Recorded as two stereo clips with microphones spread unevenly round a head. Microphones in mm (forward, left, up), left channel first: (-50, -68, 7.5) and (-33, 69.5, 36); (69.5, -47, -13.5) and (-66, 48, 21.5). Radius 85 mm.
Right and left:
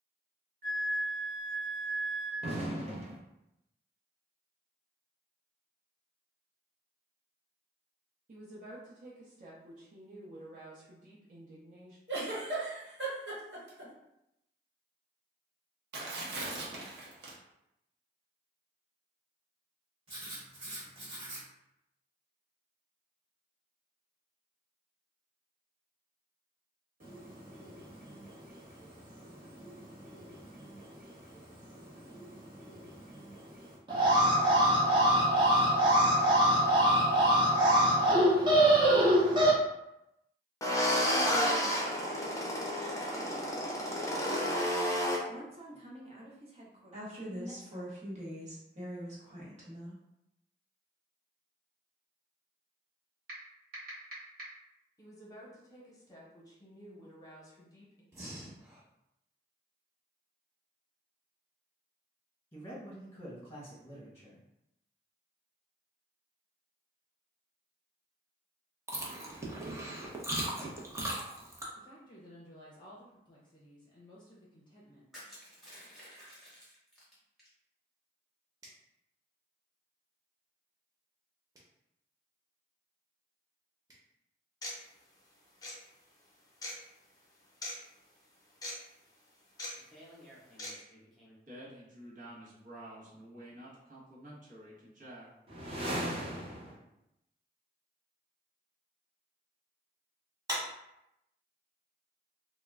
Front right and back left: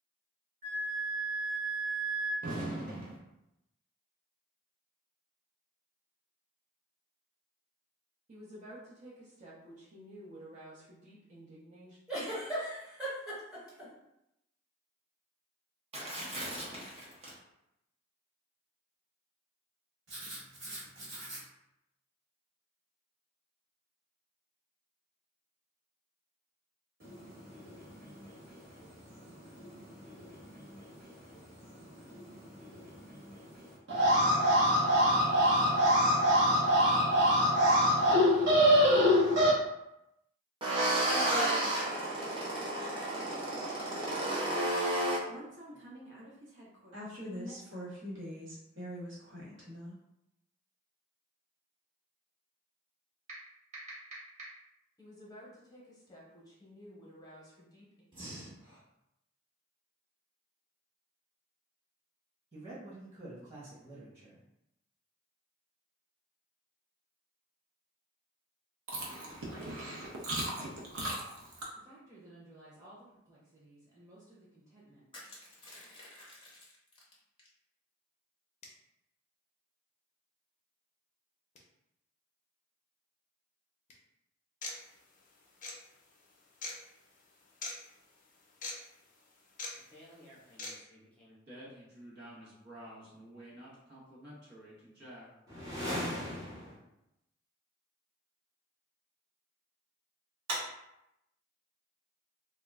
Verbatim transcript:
He was about to take a step which he knew would arouse her deep indignation. After this, for a few days, Mary was quiet enough. He was about to take a step which he knew would arouse her deep. He read what he could of classic literature. The factor that underlies all the perplexities and most of the contentment. Failing airplane industry became... Daddy drew down his brows in a way not complimentary to Jack.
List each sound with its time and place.
0.6 s a flute: 100° left, 0.7 m
2.4 s an explosion: 115° left, 0.6 m
8.3 s a woman speaking: 100° left, 0.7 m
12.1 s a giggle: 60° left, 1.0 m
15.9 s tearing paper: 85° left, 0.7 m
20.1 s writing: 135° left, 1.4 m
27.0 s a bird: 110° left, 1.1 m
33.9 s an alarm: 145° left, 1.0 m
40.6 s a drill: 150° right, 0.6 m
45.3 s a woman speaking: 130° left, 1.0 m
46.9 s a woman speaking: 125° left, 1.3 m
53.3 s typing on a keyboard: 95° left, 1.1 m
55.0 s a woman speaking: 70° right, 0.8 m
58.1 s breathing: 120° left, 1.0 m
62.5 s a man speaking: 160° right, 1.3 m
68.9 s chewing: 155° left, 0.7 m
71.8 s a woman speaking: 140° right, 0.6 m
75.1 s crushing: 20° left, 0.8 m
78.6 s a finger snap: 10° left, 0.5 m
84.6 s ticking: 45° right, 0.5 m
89.8 s a man speaking: 45° right, 0.8 m
91.5 s a man speaking: 115° left, 1.2 m
95.5 s a whoosh: 70° left, 0.9 m
100.5 s a clap: 150° left, 1.3 m